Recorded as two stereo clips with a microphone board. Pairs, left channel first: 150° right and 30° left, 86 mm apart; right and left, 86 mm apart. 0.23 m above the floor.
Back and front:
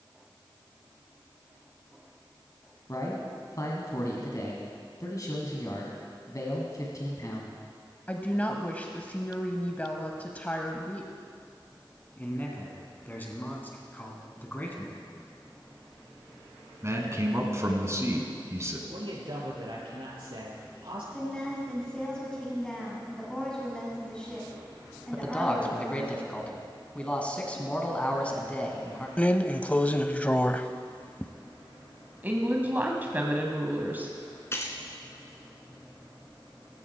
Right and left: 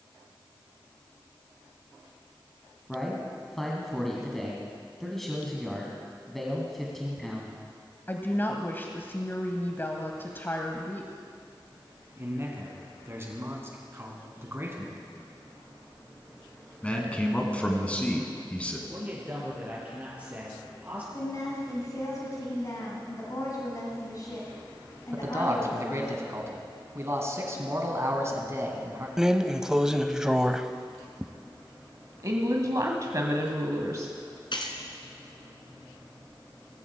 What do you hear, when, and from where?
2.9 s a man speaking: 175° right, 2.0 m
8.1 s a woman speaking: 105° right, 1.1 m
12.2 s a man speaking: 145° left, 2.5 m
16.8 s a man speaking: 20° right, 2 m
18.9 s a man speaking: 15° left, 5 m
21.1 s a woman speaking: 75° right, 2 m
25.1 s a man speaking: 140° left, 2 m
29.2 s a drawer: 165° left, 0.6 m
32.2 s a woman speaking: 85° left, 1.2 m
34.5 s keys jangling: 95° right, 1.7 m